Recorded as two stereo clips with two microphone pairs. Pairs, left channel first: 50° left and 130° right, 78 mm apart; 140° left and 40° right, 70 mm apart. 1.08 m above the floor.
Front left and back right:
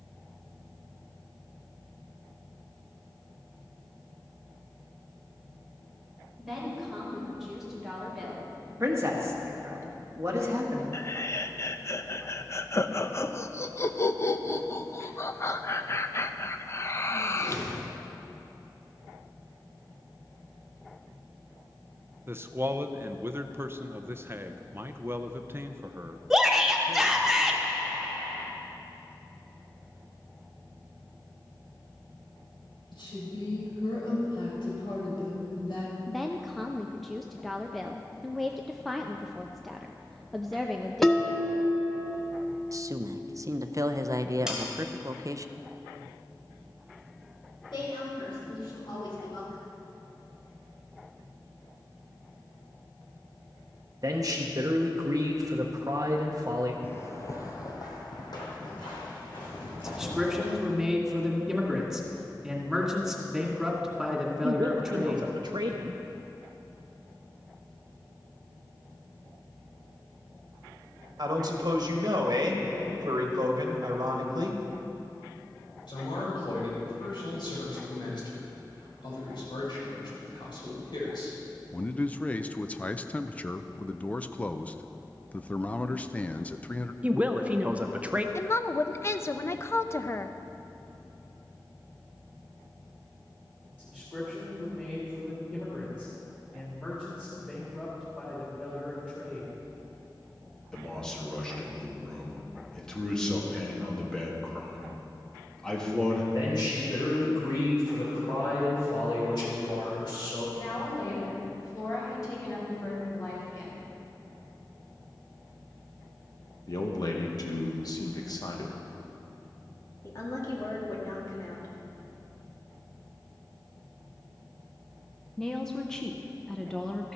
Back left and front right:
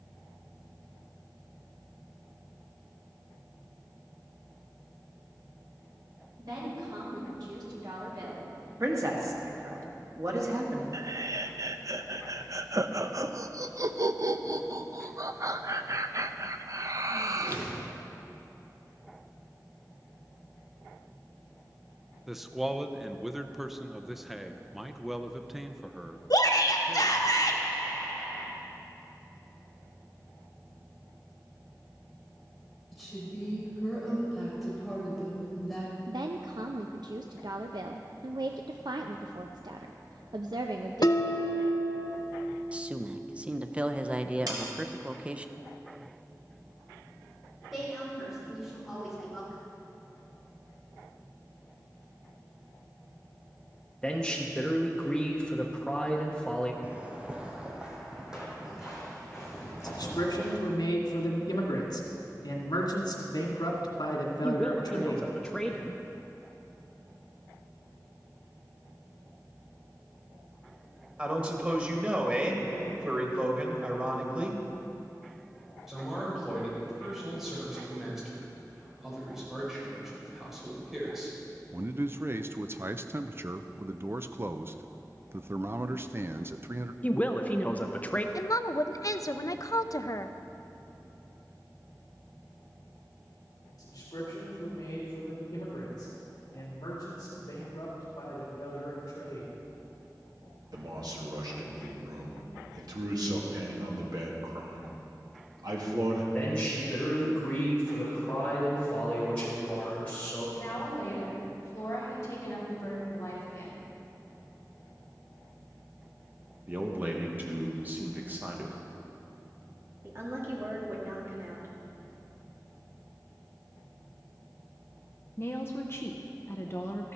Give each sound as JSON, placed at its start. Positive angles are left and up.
{"t": 6.4, "sound": "a woman speaking", "azimuth_deg": -45, "distance_m": 4.5}
{"t": 8.8, "sound": "a man speaking", "azimuth_deg": -80, "distance_m": 1.8}
{"t": 10.9, "sound": "laughter", "azimuth_deg": -5, "distance_m": 0.7}
{"t": 17.4, "sound": "a whoosh", "azimuth_deg": 10, "distance_m": 4.0}
{"t": 22.3, "sound": "a man speaking", "azimuth_deg": -125, "distance_m": 0.6}
{"t": 26.3, "sound": "a shout", "azimuth_deg": 145, "distance_m": 1.4}
{"t": 32.9, "sound": "a woman speaking", "azimuth_deg": 50, "distance_m": 5.0}
{"t": 36.1, "sound": "a woman speaking", "azimuth_deg": -40, "distance_m": 0.5}
{"t": 41.0, "sound": "dishes clattering", "azimuth_deg": 135, "distance_m": 1.0}
{"t": 42.7, "sound": "a man speaking", "azimuth_deg": -105, "distance_m": 0.5}
{"t": 44.5, "sound": "sawing", "azimuth_deg": -50, "distance_m": 2.5}
{"t": 47.7, "sound": "a woman speaking", "azimuth_deg": 45, "distance_m": 4.5}
{"t": 54.0, "sound": "a man speaking", "azimuth_deg": -145, "distance_m": 0.7}
{"t": 56.8, "sound": "footsteps", "azimuth_deg": 10, "distance_m": 1.2}
{"t": 59.8, "sound": "a man speaking", "azimuth_deg": 140, "distance_m": 2.0}
{"t": 64.4, "sound": "a woman speaking", "azimuth_deg": -130, "distance_m": 0.7}
{"t": 71.2, "sound": "a man speaking", "azimuth_deg": -105, "distance_m": 1.7}
{"t": 75.9, "sound": "a man speaking", "azimuth_deg": 40, "distance_m": 4.5}
{"t": 81.7, "sound": "a man speaking", "azimuth_deg": -15, "distance_m": 0.5}
{"t": 87.0, "sound": "a woman speaking", "azimuth_deg": 180, "distance_m": 0.6}
{"t": 88.3, "sound": "a woman speaking", "azimuth_deg": 100, "distance_m": 0.5}
{"t": 93.8, "sound": "a man speaking", "azimuth_deg": 120, "distance_m": 2.5}
{"t": 100.7, "sound": "a man speaking", "azimuth_deg": -35, "distance_m": 2.0}
{"t": 106.3, "sound": "a man speaking", "azimuth_deg": 65, "distance_m": 3.5}
{"t": 110.5, "sound": "a woman speaking", "azimuth_deg": 90, "distance_m": 4.5}
{"t": 116.7, "sound": "a man speaking", "azimuth_deg": 20, "distance_m": 1.1}
{"t": 120.0, "sound": "a woman speaking", "azimuth_deg": 5, "distance_m": 2.5}
{"t": 125.4, "sound": "a woman speaking", "azimuth_deg": 125, "distance_m": 0.6}